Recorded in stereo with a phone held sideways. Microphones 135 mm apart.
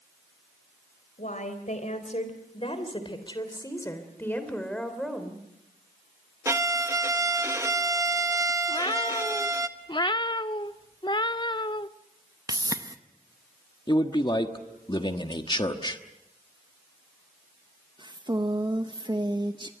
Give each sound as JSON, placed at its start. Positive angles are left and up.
{"t": 1.2, "sound": "a woman speaking", "side_deg": 60, "distance_m": 4.0}
{"t": 6.5, "sound": "a violin", "side_deg": -20, "distance_m": 1.0}
{"t": 8.7, "sound": "a cat meowing", "side_deg": 30, "distance_m": 0.6}
{"t": 12.5, "sound": "a whoosh", "side_deg": -25, "distance_m": 0.8}
{"t": 13.9, "sound": "a man speaking", "side_deg": 30, "distance_m": 1.2}
{"t": 18.0, "sound": "a woman speaking", "side_deg": -30, "distance_m": 0.9}